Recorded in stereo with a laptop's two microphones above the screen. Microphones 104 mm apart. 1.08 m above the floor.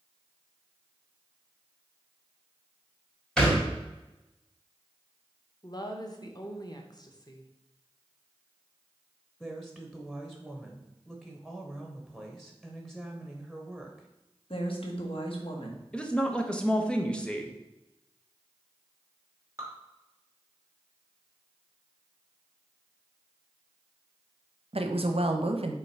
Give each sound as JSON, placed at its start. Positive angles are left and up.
{"t": 3.4, "sound": "a thud", "side_deg": 5, "distance_m": 3.0}
{"t": 5.6, "sound": "a woman speaking", "side_deg": 40, "distance_m": 0.8}
{"t": 9.4, "sound": "a woman speaking", "side_deg": 0, "distance_m": 0.8}
{"t": 14.5, "sound": "a woman speaking", "side_deg": 60, "distance_m": 1.5}
{"t": 15.9, "sound": "a woman speaking", "side_deg": 10, "distance_m": 1.0}
{"t": 19.6, "sound": "dripping", "side_deg": -25, "distance_m": 2.5}
{"t": 24.7, "sound": "a woman speaking", "side_deg": -65, "distance_m": 0.7}